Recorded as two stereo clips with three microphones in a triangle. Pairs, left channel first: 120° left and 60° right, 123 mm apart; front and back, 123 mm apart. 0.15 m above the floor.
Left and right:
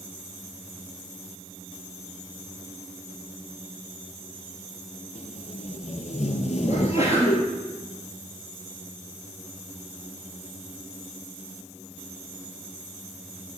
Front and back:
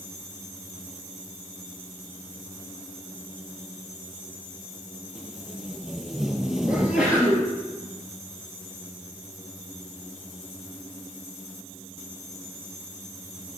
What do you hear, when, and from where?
5.2 s tape being pulled: 95° left, 0.8 m
6.7 s a sneeze: 100° left, 3 m